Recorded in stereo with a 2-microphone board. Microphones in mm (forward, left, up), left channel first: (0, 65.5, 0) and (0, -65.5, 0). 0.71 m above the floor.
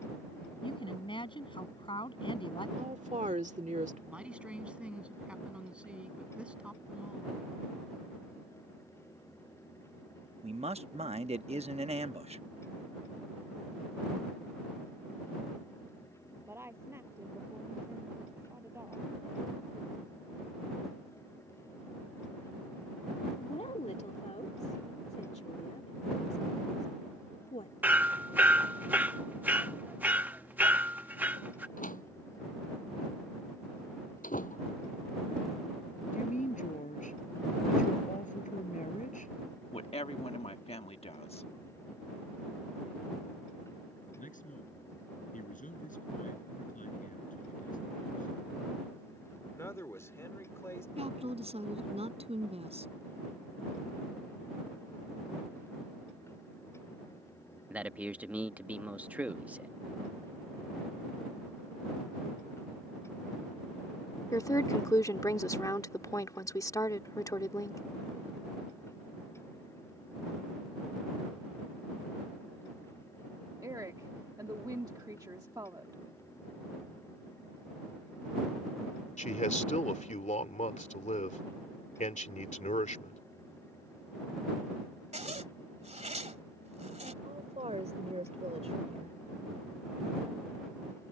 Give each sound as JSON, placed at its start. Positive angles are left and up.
{"t": 0.6, "sound": "a woman speaking", "side_deg": 40}
{"t": 2.8, "sound": "a woman speaking", "side_deg": -65}
{"t": 4.1, "sound": "a man speaking", "side_deg": -10}
{"t": 10.4, "sound": "a man speaking", "side_deg": -50}
{"t": 16.5, "sound": "a woman speaking", "side_deg": -20}
{"t": 23.4, "sound": "a woman speaking", "side_deg": 55}
{"t": 27.8, "sound": "hammering", "side_deg": -15}
{"t": 31.8, "sound": "a door slam", "side_deg": 85}
{"t": 36.1, "sound": "a woman speaking", "side_deg": 70}
{"t": 39.7, "sound": "a woman speaking", "side_deg": 50}
{"t": 44.2, "sound": "a man speaking", "side_deg": 80}
{"t": 49.5, "sound": "a man speaking", "side_deg": 20}
{"t": 51.0, "sound": "a woman speaking", "side_deg": -50}
{"t": 57.7, "sound": "a man speaking", "side_deg": -10}
{"t": 64.3, "sound": "a woman speaking", "side_deg": 25}
{"t": 73.6, "sound": "a woman speaking", "side_deg": -30}
{"t": 79.2, "sound": "a man speaking", "side_deg": 65}
{"t": 85.1, "sound": "a zipper", "side_deg": -60}
{"t": 87.2, "sound": "a woman speaking", "side_deg": -55}